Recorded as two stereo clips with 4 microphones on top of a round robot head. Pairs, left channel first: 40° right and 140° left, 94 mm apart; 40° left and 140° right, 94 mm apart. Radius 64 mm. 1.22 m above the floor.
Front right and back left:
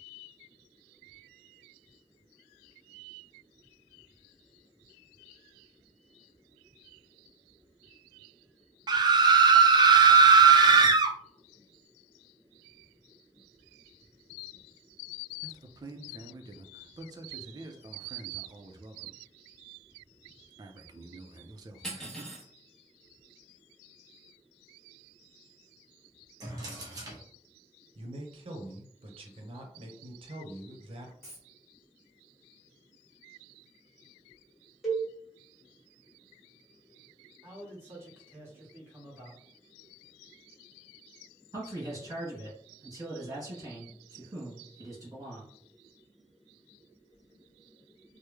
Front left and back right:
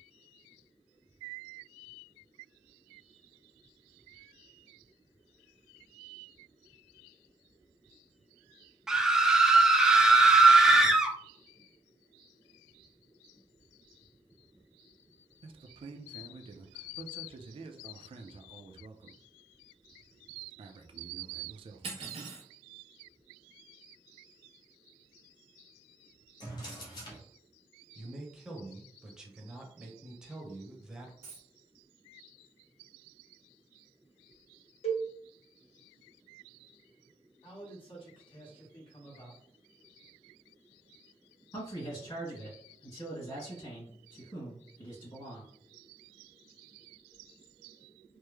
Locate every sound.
8.9 s a scream: 135° left, 0.6 m
15.4 s a man speaking: 170° right, 0.5 m
21.8 s cutlery clinking: 120° right, 0.7 m
26.4 s a drawer: 90° left, 0.8 m
27.9 s a man speaking: 135° left, 0.8 m
31.2 s a dropped coin: 95° right, 1.4 m
34.8 s a cowbell: 55° left, 1.6 m
37.4 s a man speaking: 75° left, 1.6 m
41.5 s a man speaking: 90° left, 2.0 m